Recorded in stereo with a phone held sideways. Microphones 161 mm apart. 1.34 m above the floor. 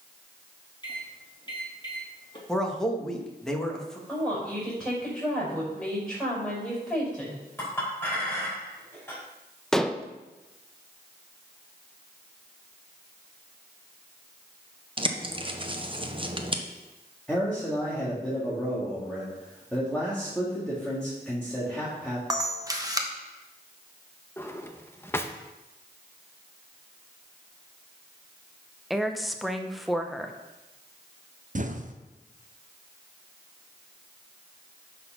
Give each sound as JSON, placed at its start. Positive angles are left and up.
{"t": 0.8, "sound": "a microwave", "side_deg": 30, "distance_m": 2.0}
{"t": 2.5, "sound": "a man speaking", "side_deg": 5, "distance_m": 1.5}
{"t": 4.1, "sound": "a woman speaking", "side_deg": 5, "distance_m": 5.5}
{"t": 7.6, "sound": "a clink", "side_deg": 10, "distance_m": 4.5}
{"t": 9.7, "sound": "dishes clattering", "side_deg": 0, "distance_m": 0.5}
{"t": 15.0, "sound": "a bird", "side_deg": -30, "distance_m": 0.8}
{"t": 17.3, "sound": "a man speaking", "side_deg": 5, "distance_m": 2.0}
{"t": 22.3, "sound": "a camera shutter", "side_deg": -20, "distance_m": 1.1}
{"t": 24.4, "sound": "a drawer", "side_deg": 15, "distance_m": 0.7}
{"t": 28.9, "sound": "a woman speaking", "side_deg": 0, "distance_m": 0.8}
{"t": 31.6, "sound": "an explosion", "side_deg": -45, "distance_m": 0.6}